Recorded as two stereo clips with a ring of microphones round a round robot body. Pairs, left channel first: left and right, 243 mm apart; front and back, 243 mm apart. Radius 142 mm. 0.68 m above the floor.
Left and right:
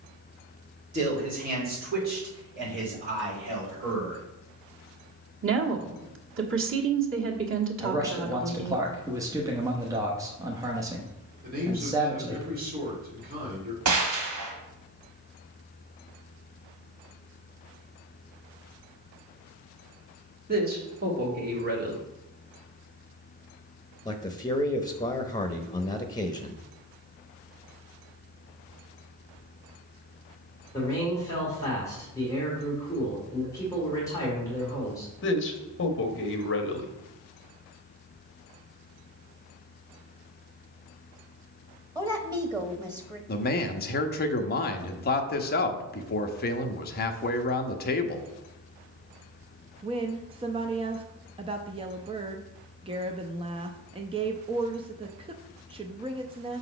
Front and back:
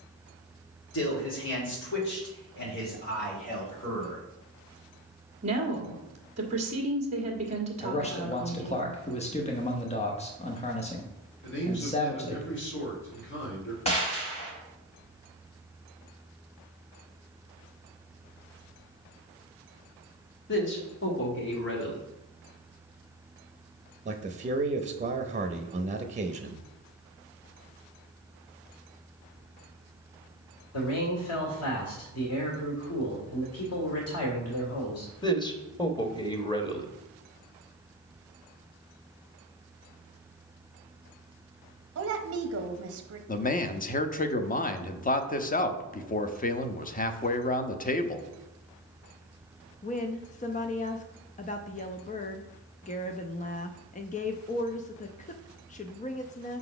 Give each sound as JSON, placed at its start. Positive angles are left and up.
{"t": 0.9, "sound": "a man speaking", "azimuth_deg": -30, "distance_m": 2.5}
{"t": 5.4, "sound": "a woman speaking", "azimuth_deg": -120, "distance_m": 1.5}
{"t": 7.8, "sound": "a man speaking", "azimuth_deg": -25, "distance_m": 0.9}
{"t": 11.4, "sound": "a man speaking", "azimuth_deg": -40, "distance_m": 2.5}
{"t": 13.8, "sound": "a gunshot", "azimuth_deg": -70, "distance_m": 1.5}
{"t": 20.5, "sound": "a man speaking", "azimuth_deg": -40, "distance_m": 1.7}
{"t": 24.1, "sound": "a man speaking", "azimuth_deg": 150, "distance_m": 0.8}
{"t": 30.7, "sound": "a man speaking", "azimuth_deg": 15, "distance_m": 2.0}
{"t": 35.2, "sound": "a man speaking", "azimuth_deg": 70, "distance_m": 1.2}
{"t": 42.0, "sound": "a woman speaking", "azimuth_deg": -160, "distance_m": 1.0}
{"t": 43.3, "sound": "a man speaking", "azimuth_deg": 50, "distance_m": 0.8}
{"t": 49.8, "sound": "a woman speaking", "azimuth_deg": -35, "distance_m": 0.5}